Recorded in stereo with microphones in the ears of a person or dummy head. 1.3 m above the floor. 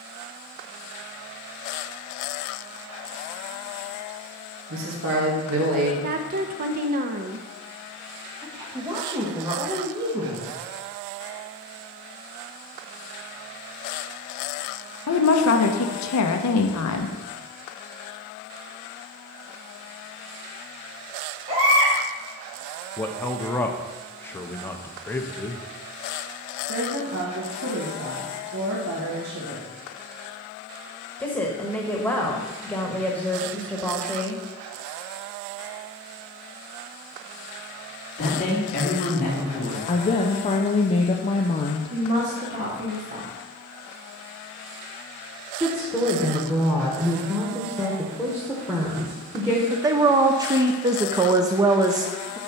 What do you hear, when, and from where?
4.7 s a man speaking: 70° right (ahead or behind), 2 m
6.0 s a woman speaking: 40° right (ahead or behind), 0.7 m
8.4 s a woman speaking: 20° right (ahead or behind), 1.6 m
15.1 s a woman speaking: 80° left, 1.0 m
21.5 s a baby crying: 40° right (ahead or behind), 3 m
23.0 s a man speaking: 5° left (ahead or behind), 0.6 m
26.7 s a woman speaking: 75° right (ahead or behind), 2 m
31.2 s a woman speaking: 5° left (ahead or behind), 1.1 m
38.2 s a man speaking: 45° left (ahead or behind), 3.5 m
39.9 s a woman speaking: 25° left (ahead or behind), 0.5 m
41.9 s a woman speaking: 40° right (ahead or behind), 1.8 m
45.6 s a woman speaking: 5° right (ahead or behind), 1.2 m
49.7 s a woman speaking: 15° right (ahead or behind), 0.7 m